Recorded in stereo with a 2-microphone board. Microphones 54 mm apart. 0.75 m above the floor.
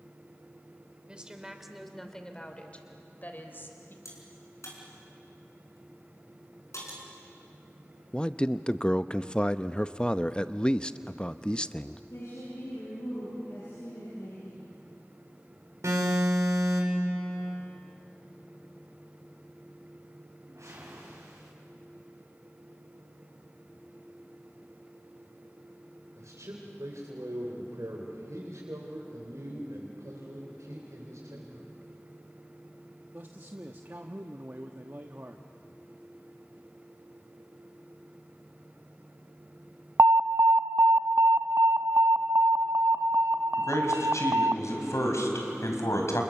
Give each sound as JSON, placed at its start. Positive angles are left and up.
{"t": 1.1, "sound": "a woman speaking", "side_deg": -20, "distance_m": 2.5}
{"t": 4.0, "sound": "a crack", "side_deg": 65, "distance_m": 6.0}
{"t": 8.1, "sound": "a man speaking", "side_deg": 20, "distance_m": 0.5}
{"t": 12.1, "sound": "a woman speaking", "side_deg": 85, "distance_m": 8.5}
{"t": 15.8, "sound": "an alarm", "side_deg": -70, "distance_m": 4.5}
{"t": 20.4, "sound": "a whoosh", "side_deg": -80, "distance_m": 6.0}
{"t": 26.2, "sound": "a man speaking", "side_deg": -75, "distance_m": 3.5}
{"t": 33.1, "sound": "a man speaking", "side_deg": -45, "distance_m": 1.0}
{"t": 40.0, "sound": "an alarm", "side_deg": -75, "distance_m": 0.5}
{"t": 43.6, "sound": "a man speaking", "side_deg": 70, "distance_m": 4.5}